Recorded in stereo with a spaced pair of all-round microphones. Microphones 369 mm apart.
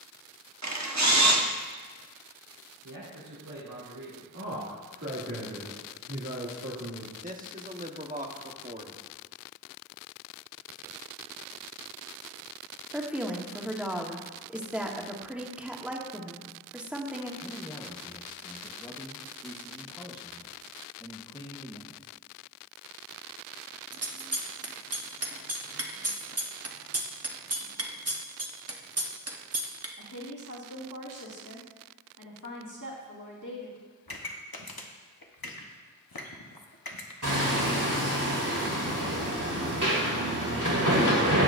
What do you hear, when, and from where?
0.6 s a camera shutter: 50° right (ahead or behind), 1.1 m
2.8 s a man speaking: 70° right (ahead or behind), 4 m
4.3 s a man speaking: 45° right (ahead or behind), 2 m
7.2 s a man speaking: 25° right (ahead or behind), 1.0 m
12.9 s a woman speaking: 5° right (ahead or behind), 1.2 m
17.4 s a man speaking: 10° left (ahead or behind), 1.1 m
23.9 s scissors: 45° right (ahead or behind), 0.9 m
30.0 s a woman speaking: 60° left (ahead or behind), 2 m
34.1 s a pop: 85° left, 1.0 m
37.2 s hammering: 60° right (ahead or behind), 2 m